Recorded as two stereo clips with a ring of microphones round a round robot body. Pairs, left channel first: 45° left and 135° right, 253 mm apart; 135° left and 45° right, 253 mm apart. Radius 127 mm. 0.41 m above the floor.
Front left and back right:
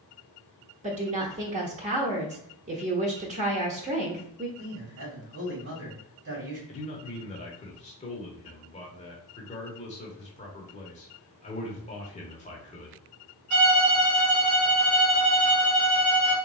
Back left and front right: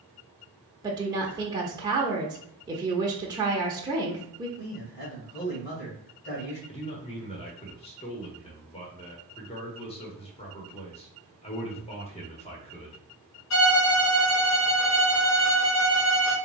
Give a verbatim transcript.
But do not think us cowards. If you wish to try our strength, we Queen of Heaven, Holy Mother, Dariush. I do not mean that I could have stolen him, but that, regardless of his proper place, I would have bought him if I could.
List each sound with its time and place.
0.8 s a woman speaking: 105° right, 0.9 m
4.6 s a man speaking: 175° right, 2.5 m
6.7 s a man speaking: 85° left, 1.2 m
13.5 s a violin: 165° left, 2.0 m